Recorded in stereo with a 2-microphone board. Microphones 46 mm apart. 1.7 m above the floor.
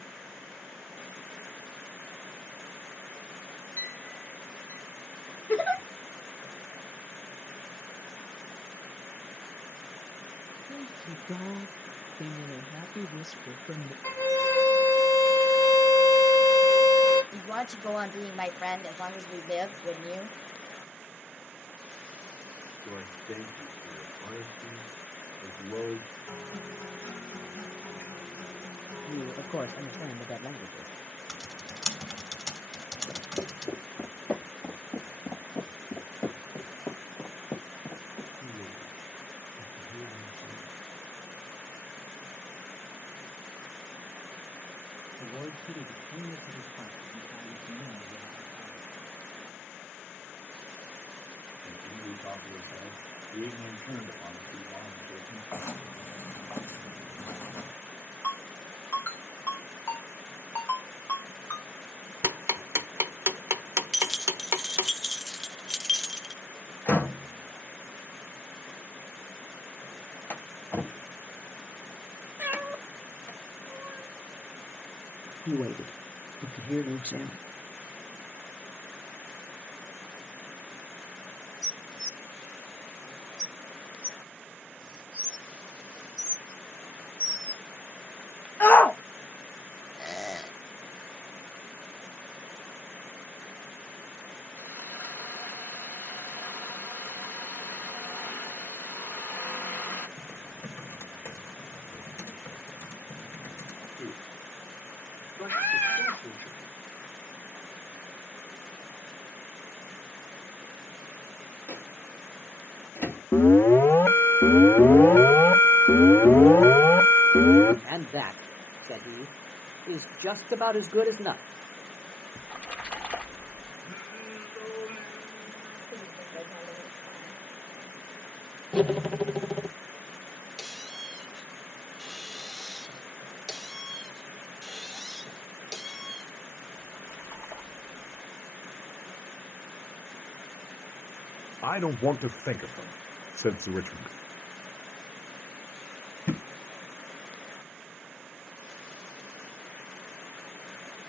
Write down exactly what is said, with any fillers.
To God came in a happy whisper from the... You want to go on being my friend as long as we live, wouldn't you? So I thank you for your honesty as well as... You, of course, understand what that language is. He waited, but could hear no sound. Oh! And that, said he, is just about as good as enough. I don't want to think of them, said Sir Richmond.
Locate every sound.
3.8 s a clink: 50° left (ahead or behind), 4 m
5.5 s a giggle: 30° left (ahead or behind), 3 m
10.7 s a woman speaking: centre (ahead or behind), 1.0 m
14.0 s a violin: 55° left (ahead or behind), 2.5 m
17.3 s a woman speaking: 5° left (ahead or behind), 1.3 m
22.8 s a man speaking: 75° left (ahead or behind), 3.5 m
26.3 s a guitar: 40° left (ahead or behind), 5.5 m
29.1 s a man speaking: 75° left (ahead or behind), 0.5 m
31.3 s typing on a keyboard: 10° left (ahead or behind), 2 m
33.1 s footsteps: 25° left (ahead or behind), 2.5 m; by 38.3 s 55° left (ahead or behind), 3.5 m
38.4 s a man speaking: 30° left (ahead or behind), 2.5 m
45.2 s a man speaking: 35° left (ahead or behind), 1.7 m
51.6 s a man speaking: 45° left (ahead or behind), 3.5 m
55.5 s writing: 55° left (ahead or behind), 4 m
58.2 s a ringtone: 60° left (ahead or behind), 2.5 m
62.2 s ticking: 65° right (ahead or behind), 0.9 m
63.9 s keys jangling: 10° right (ahead or behind), 0.6 m
66.8 s a door slam: 45° left (ahead or behind), 1.7 m
72.4 s a cat meowing: 35° right (ahead or behind), 1.0 m
75.5 s a man speaking: 30° left (ahead or behind), 1.2 m
81.6 s dishes clattering: 20° right (ahead or behind), 0.6 m
88.6 s a shout: 45° left (ahead or behind), 0.8 m
90.0 s a squeak: 5° right (ahead or behind), 1.0 m
94.5 s sawing: 45° left (ahead or behind), 1.4 m
100.2 s typing on a keyboard: 65° left (ahead or behind), 4 m
104.0 s a man speaking: 45° left (ahead or behind), 4.5 m
105.5 s a scream: 45° left (ahead or behind), 7 m
111.7 s a microwave: 50° left (ahead or behind), 1.8 m
113.3 s an alarm: 55° left (ahead or behind), 0.9 m
117.8 s a man speaking: 60° right (ahead or behind), 1.0 m
122.4 s a splash: 30° left (ahead or behind), 1.4 m
123.8 s singing: 35° left (ahead or behind), 6 m
125.9 s a woman speaking: 60° left (ahead or behind), 7 m
128.7 s cutlery clinking: 20° left (ahead or behind), 0.9 m
130.6 s a squeak: 5° left (ahead or behind), 1.4 m
136.8 s a splash: 65° left (ahead or behind), 2 m
141.6 s a man speaking: 65° left (ahead or behind), 0.7 m
146.3 s a thud: 40° left (ahead or behind), 2.5 m